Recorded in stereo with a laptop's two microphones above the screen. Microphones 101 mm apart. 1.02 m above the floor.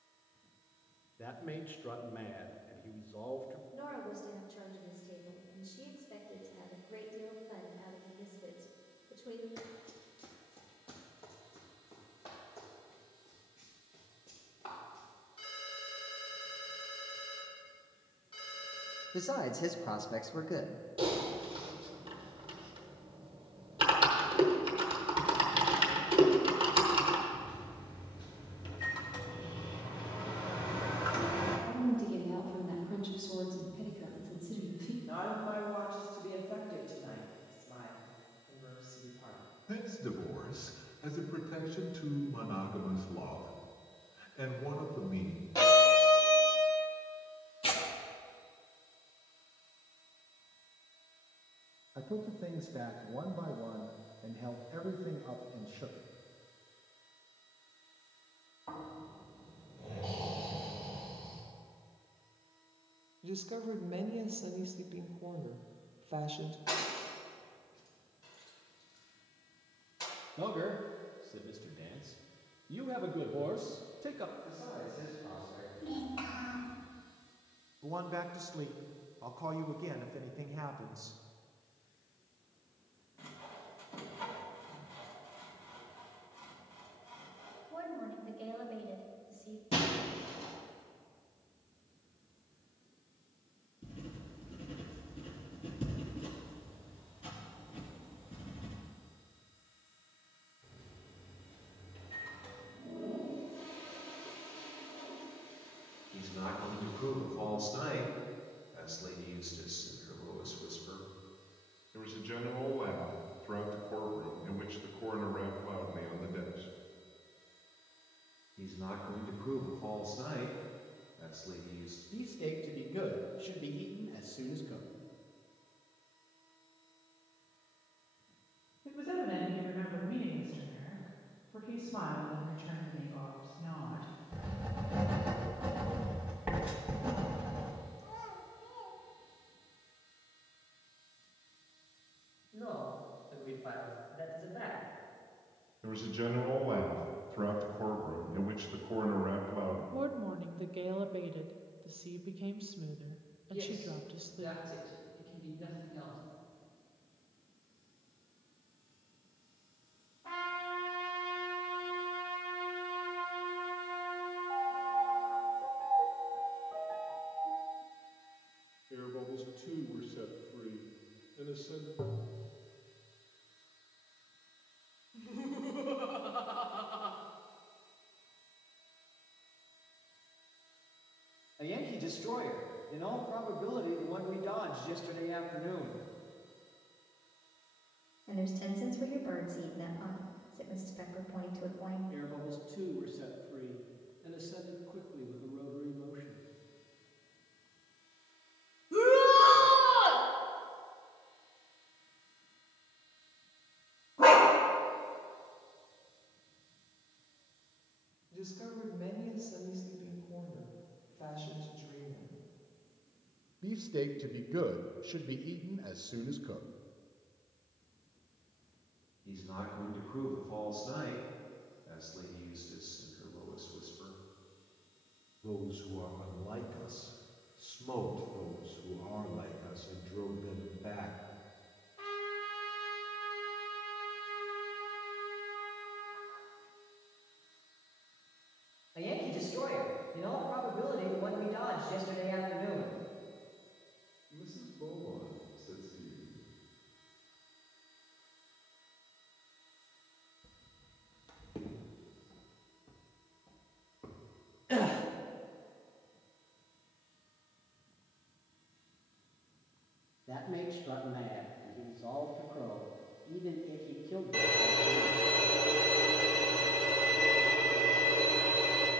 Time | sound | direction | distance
1.2 | a man speaking | 20° left (ahead or behind) | 1.0 m
3.7 | a woman speaking | 45° left (ahead or behind) | 2.5 m
9.6 | running footsteps | 40° left (ahead or behind) | 1.5 m
15.4 | a ringtone | 65° left (ahead or behind) | 4 m
19.1 | a man speaking | 40° left (ahead or behind) | 0.5 m
21.0 | typing on a keyboard | 55° right (ahead or behind) | 1.1 m
27.3 | a microwave | 50° left (ahead or behind) | 1.7 m
31.7 | a woman speaking | 50° left (ahead or behind) | 2.5 m
35.0 | a woman speaking | 50° left (ahead or behind) | 2.5 m
39.7 | a man speaking | 40° left (ahead or behind) | 1.7 m
45.5 | a violin | 40° left (ahead or behind) | 1.4 m
47.6 | tearing paper | 65° left (ahead or behind) | 0.9 m
52.0 | a man speaking | 40° right (ahead or behind) | 0.5 m
58.7 | snoring | 65° left (ahead or behind) | 4 m
63.2 | a woman speaking | 75° right (ahead or behind) | 0.6 m
66.7 | breaking glass | 40° left (ahead or behind) | 2 m
70.4 | a man speaking | 35° right (ahead or behind) | 0.6 m
74.4 | a man speaking | 60° left (ahead or behind) | 3.5 m
75.8 | a child speaking | 50° left (ahead or behind) | 2.5 m
77.8 | a man speaking | 35° right (ahead or behind) | 0.6 m
83.2 | sawing | 25° left (ahead or behind) | 1.4 m
87.7 | a woman speaking | 65° left (ahead or behind) | 3.5 m
89.7 | breaking glass | 80° left | 2.0 m
93.8 | writing | 65° left (ahead or behind) | 3 m
100.6 | a microwave | 75° left (ahead or behind) | 4 m
102.7 | a toilet flushing | 30° left (ahead or behind) | 3.5 m
106.1 | a man speaking | 80° left | 3 m
111.9 | a man speaking | 15° left (ahead or behind) | 1.6 m
118.6 | a man speaking | 25° left (ahead or behind) | 1.0 m
122.1 | a man speaking | 75° left (ahead or behind) | 1.4 m
128.8 | a woman speaking | 75° left (ahead or behind) | 2.5 m
134.3 | writing | 10° right (ahead or behind) | 1.4 m
138.0 | a child speaking | 80° left | 1.4 m
142.5 | a man speaking | 60° left (ahead or behind) | 3.5 m
145.8 | a man speaking | 45° right (ahead or behind) | 1.2 m
149.9 | a woman speaking | 65° right (ahead or behind) | 0.6 m
153.5 | a woman speaking | 55° left (ahead or behind) | 3 m
160.2 | a trumpet | 40° left (ahead or behind) | 1.7 m
164.5 | a piano | 15° right (ahead or behind) | 0.6 m
168.9 | a man speaking | 65° left (ahead or behind) | 1.4 m
172.0 | tapping | 40° left (ahead or behind) | 0.8 m
175.1 | laughter | 35° left (ahead or behind) | 1.7 m
181.6 | a woman speaking | 45° left (ahead or behind) | 1.6 m
188.3 | a woman speaking | 45° left (ahead or behind) | 2 m
192.1 | a man speaking | 15° left (ahead or behind) | 1.9 m
198.9 | a shout | 70° left (ahead or behind) | 1.8 m
204.2 | a dog barking | 40° left (ahead or behind) | 2.5 m
208.3 | a woman speaking | 70° left (ahead or behind) | 2.5 m
213.6 | a man speaking | 45° right (ahead or behind) | 0.6 m
219.2 | a man speaking | 45° left (ahead or behind) | 1.1 m
225.4 | a man speaking | 55° left (ahead or behind) | 2.5 m
232.0 | a trumpet | 70° left (ahead or behind) | 1.5 m
238.9 | a woman speaking | 45° left (ahead or behind) | 3.5 m
244.3 | a man speaking | 45° left (ahead or behind) | 2.5 m
250.4 | footsteps | 35° left (ahead or behind) | 1.2 m
254.7 | a gasp | 15° left (ahead or behind) | 0.7 m
260.3 | a man speaking | 40° left (ahead or behind) | 1.2 m
264.3 | a violin | 55° left (ahead or behind) | 3.5 m